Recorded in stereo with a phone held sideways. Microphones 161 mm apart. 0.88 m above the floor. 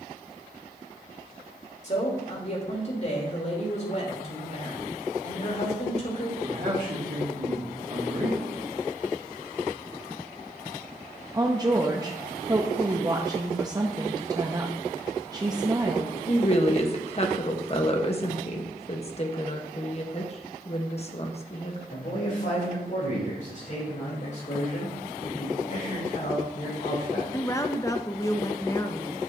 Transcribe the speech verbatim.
So, on the appointed day, the lady was wedded to a man, and her husband took her from her. Perhaps she came from Hungary? On George, hopefully watching for something to turn up, she smiled. He really is a capital fellow, isn't he? Said Stipan Arkadyevich, when Miss Slonsky had. A boy of five and a quarter years has taken on an excursion to Fisher Town near Moscow. And round about the wheel went merrily,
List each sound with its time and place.
1.8 s a man speaking: 45° left (ahead or behind), 3.5 m
6.4 s a man speaking: 50° right (ahead or behind), 2.5 m
11.3 s a woman speaking: 25° right (ahead or behind), 0.7 m
16.3 s a woman speaking: 40° left (ahead or behind), 1.1 m
21.9 s a man speaking: 55° left (ahead or behind), 3.5 m
27.3 s a woman speaking: 20° left (ahead or behind), 0.5 m